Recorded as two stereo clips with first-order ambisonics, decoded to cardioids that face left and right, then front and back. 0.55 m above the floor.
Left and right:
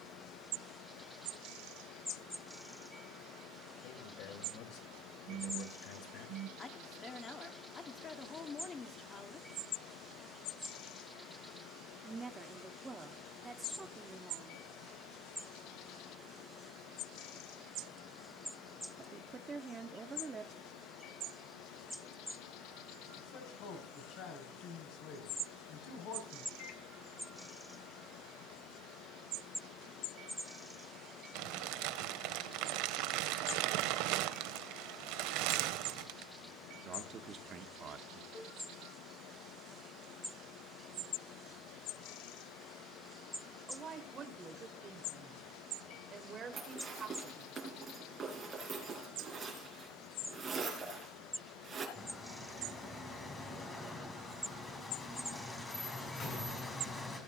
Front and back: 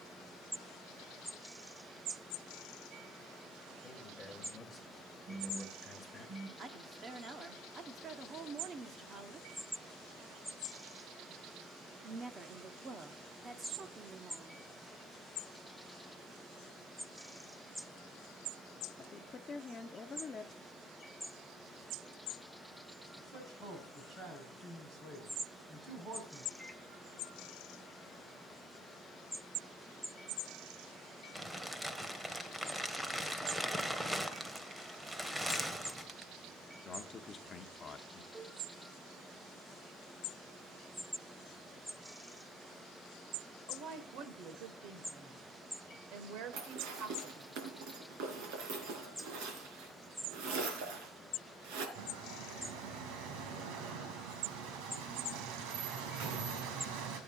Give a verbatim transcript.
Hey, have you noticed anything worth a time span? I can spare an hour. I can spare the whole morning, Mister Howard. Never in the world. That's shockingly loud. But they put their hands over her lips. Such hope, the child of two weeks later, and two horsemen. John took his paint pot. A wife would be a good thing for me. And where she's happy.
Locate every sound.
3.8 s a man speaking: 85° left, 3 m
5.3 s a phone buzzing: 120° right, 1.1 m
6.6 s a woman speaking: 140° left, 1.1 m
12.0 s a woman speaking: 145° right, 0.8 m
19.0 s a woman speaking: 40° right, 0.6 m
23.2 s a man speaking: 115° left, 4 m
26.6 s a microwave: 90° left, 0.9 m
31.4 s crumpling: 95° right, 0.7 m
36.9 s a man speaking: 55° right, 0.9 m
38.3 s a cowbell: 135° left, 1.5 m
43.7 s a woman speaking: 155° right, 2.0 m
46.5 s dishes clattering: 165° right, 4.5 m
52.0 s a squeak: 165° left, 2 m
56.2 s a gunshot: 150° left, 4.5 m